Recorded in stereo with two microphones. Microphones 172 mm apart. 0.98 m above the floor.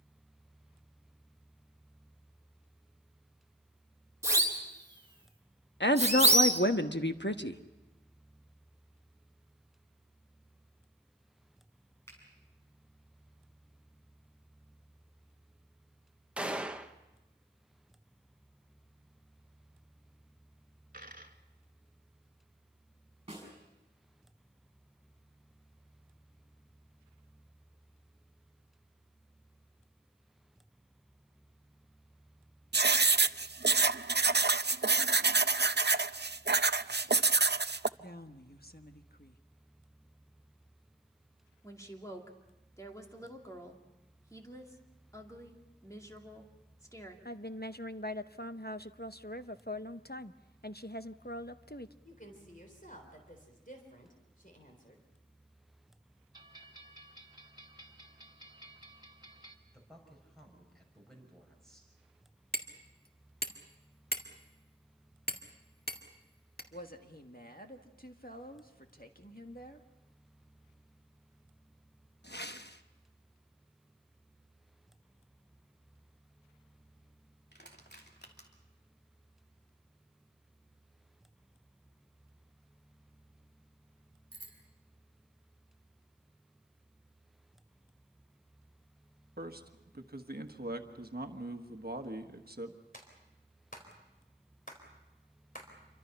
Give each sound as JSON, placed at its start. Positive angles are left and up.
{"t": 4.2, "sound": "a siren", "side_deg": -15, "distance_m": 2.0}
{"t": 5.8, "sound": "a woman speaking", "side_deg": 80, "distance_m": 1.1}
{"t": 12.1, "sound": "a finger snap", "side_deg": 15, "distance_m": 6.5}
{"t": 16.4, "sound": "a gunshot", "side_deg": -5, "distance_m": 1.0}
{"t": 20.9, "sound": "a dropped coin", "side_deg": -55, "distance_m": 1.4}
{"t": 23.3, "sound": "a snare drum", "side_deg": -30, "distance_m": 6.5}
{"t": 32.7, "sound": "writing", "side_deg": -70, "distance_m": 0.5}
{"t": 38.0, "sound": "a woman speaking", "side_deg": 60, "distance_m": 1.2}
{"t": 41.6, "sound": "a woman speaking", "side_deg": 20, "distance_m": 2.5}
{"t": 47.2, "sound": "a woman speaking", "side_deg": 60, "distance_m": 0.7}
{"t": 52.0, "sound": "a woman speaking", "side_deg": 50, "distance_m": 3.5}
{"t": 56.3, "sound": "a bell", "side_deg": -25, "distance_m": 1.9}
{"t": 59.7, "sound": "a man speaking", "side_deg": 5, "distance_m": 6.5}
{"t": 62.5, "sound": "hammering", "side_deg": 60, "distance_m": 1.8}
{"t": 66.7, "sound": "a woman speaking", "side_deg": 55, "distance_m": 1.9}
{"t": 72.2, "sound": "a whoosh", "side_deg": 70, "distance_m": 0.9}
{"t": 77.5, "sound": "crushing", "side_deg": 65, "distance_m": 2.5}
{"t": 84.3, "sound": "a bicycle bell", "side_deg": 30, "distance_m": 5.5}
{"t": 89.4, "sound": "a man speaking", "side_deg": -60, "distance_m": 1.5}
{"t": 92.9, "sound": "a clap", "side_deg": 50, "distance_m": 4.0}